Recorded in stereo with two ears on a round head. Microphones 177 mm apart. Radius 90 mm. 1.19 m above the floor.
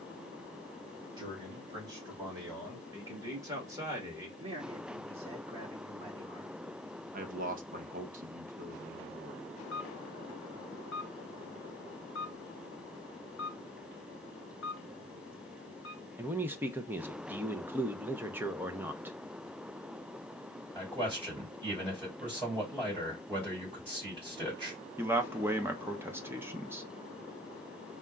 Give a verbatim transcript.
Jergen, French Stramonion. Making dates outside, eh? Come here, he said, grabbing him by the arm. I have lost my hopes of utility. And when you speak of music, do you include literature or not? I question, even if it were somewhat lighter, whether you could see to stitch. He laughed away my protestations.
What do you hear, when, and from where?
1.2 s a man speaking: 20° right (ahead or behind), 2.5 m; by 2.8 s 10° right (ahead or behind), 3 m
2.9 s a man speaking: 15° right (ahead or behind), 1.6 m
4.4 s a man speaking: 25° right (ahead or behind), 2.0 m
7.1 s a man speaking: 40° right (ahead or behind), 0.8 m
9.7 s a camera shutter: 65° left (ahead or behind), 1.0 m
16.2 s a man speaking: 10° right (ahead or behind), 0.5 m
20.8 s a man speaking: 25° right (ahead or behind), 3 m
25.0 s a man speaking: 10° right (ahead or behind), 0.6 m